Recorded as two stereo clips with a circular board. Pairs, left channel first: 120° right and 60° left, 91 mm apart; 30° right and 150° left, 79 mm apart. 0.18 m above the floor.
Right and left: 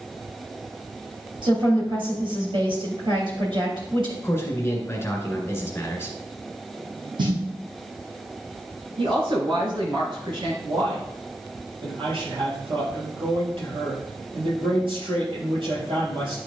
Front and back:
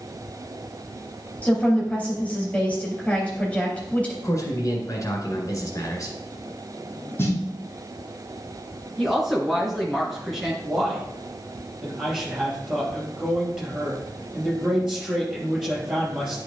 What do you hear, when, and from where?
1.4 s a woman speaking: 40° left, 3.5 m
4.2 s a man speaking: 65° right, 1.9 m
7.2 s a snare drum: 30° left, 2.5 m
9.0 s a woman speaking: 65° left, 3 m
10.6 s a man speaking: 70° left, 4.5 m